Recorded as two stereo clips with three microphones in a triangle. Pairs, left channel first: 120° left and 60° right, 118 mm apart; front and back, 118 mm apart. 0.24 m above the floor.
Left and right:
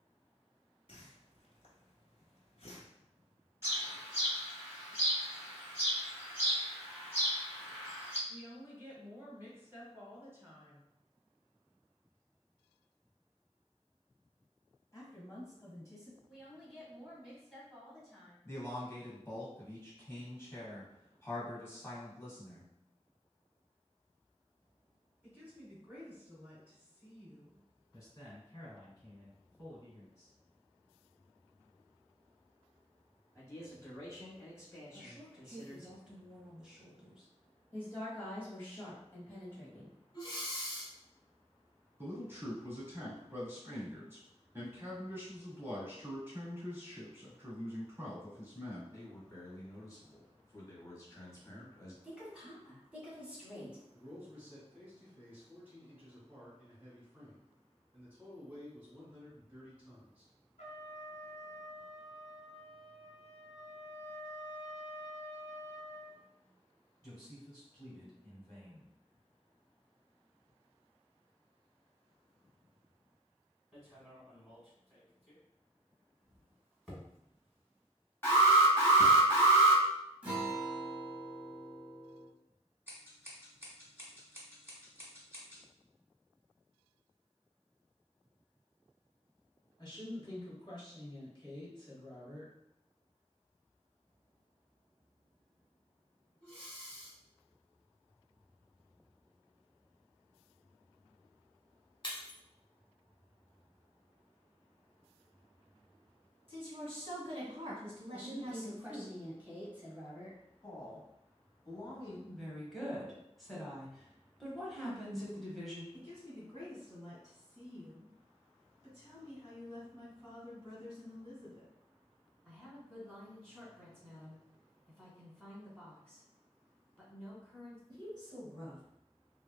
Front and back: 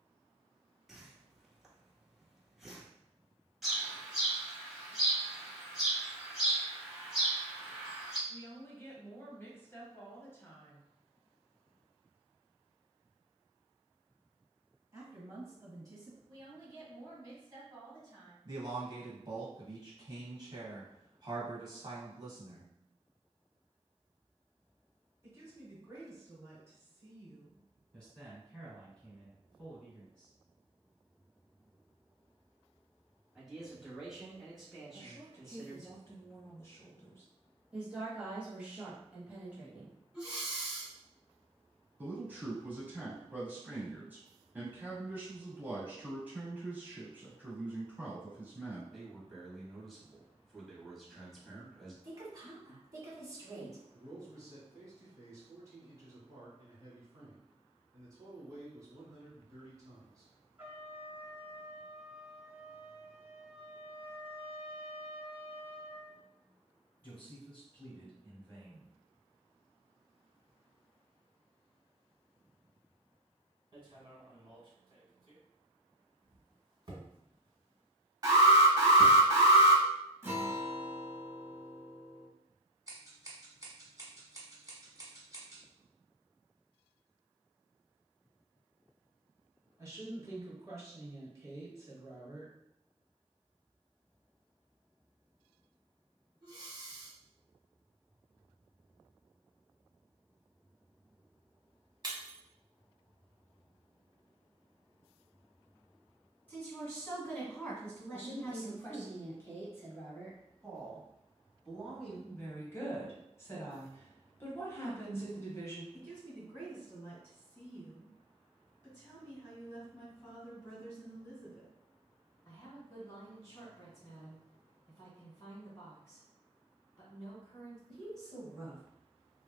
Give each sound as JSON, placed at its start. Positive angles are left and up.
{"t": 0.9, "sound": "a whoosh", "azimuth_deg": 90, "distance_m": 1.0}
{"t": 3.6, "sound": "a bird", "azimuth_deg": -95, "distance_m": 1.2}
{"t": 8.3, "sound": "a woman speaking", "azimuth_deg": -30, "distance_m": 1.0}
{"t": 14.9, "sound": "a woman speaking", "azimuth_deg": 155, "distance_m": 1.7}
{"t": 16.3, "sound": "a woman speaking", "azimuth_deg": -150, "distance_m": 1.8}
{"t": 18.4, "sound": "a man speaking", "azimuth_deg": 175, "distance_m": 1.3}
{"t": 25.2, "sound": "a woman speaking", "azimuth_deg": -130, "distance_m": 1.9}
{"t": 27.9, "sound": "a man speaking", "azimuth_deg": 75, "distance_m": 1.9}
{"t": 33.4, "sound": "a man speaking", "azimuth_deg": 95, "distance_m": 1.5}
{"t": 34.9, "sound": "a woman speaking", "azimuth_deg": 20, "distance_m": 1.2}
{"t": 37.7, "sound": "a woman speaking", "azimuth_deg": 125, "distance_m": 0.9}
{"t": 40.1, "sound": "breathing", "azimuth_deg": 105, "distance_m": 1.7}
{"t": 42.0, "sound": "a man speaking", "azimuth_deg": -115, "distance_m": 1.9}
{"t": 48.9, "sound": "a man speaking", "azimuth_deg": 85, "distance_m": 1.0}
{"t": 52.0, "sound": "a woman speaking", "azimuth_deg": -135, "distance_m": 1.3}
{"t": 53.9, "sound": "a man speaking", "azimuth_deg": -130, "distance_m": 1.6}
{"t": 60.6, "sound": "a trumpet", "azimuth_deg": 110, "distance_m": 0.6}
{"t": 67.0, "sound": "a man speaking", "azimuth_deg": 60, "distance_m": 1.9}
{"t": 73.7, "sound": "hammering", "azimuth_deg": -145, "distance_m": 1.7}
{"t": 78.2, "sound": "an alarm", "azimuth_deg": 170, "distance_m": 1.1}
{"t": 80.2, "sound": "a guitar", "azimuth_deg": -130, "distance_m": 1.1}
{"t": 82.9, "sound": "scissors", "azimuth_deg": -125, "distance_m": 1.3}
{"t": 89.8, "sound": "a woman speaking", "azimuth_deg": 135, "distance_m": 1.4}
{"t": 96.4, "sound": "breathing", "azimuth_deg": -160, "distance_m": 1.8}
{"t": 102.0, "sound": "breaking glass", "azimuth_deg": 145, "distance_m": 0.7}
{"t": 106.5, "sound": "a woman speaking", "azimuth_deg": -75, "distance_m": 1.6}
{"t": 108.1, "sound": "a woman speaking", "azimuth_deg": -15, "distance_m": 1.0}
{"t": 110.6, "sound": "a woman speaking", "azimuth_deg": 85, "distance_m": 1.4}
{"t": 112.3, "sound": "a woman speaking", "azimuth_deg": 30, "distance_m": 1.0}
{"t": 115.9, "sound": "a woman speaking", "azimuth_deg": 60, "distance_m": 2.0}
{"t": 122.5, "sound": "a woman speaking", "azimuth_deg": 40, "distance_m": 1.1}
{"t": 127.9, "sound": "a woman speaking", "azimuth_deg": -85, "distance_m": 1.7}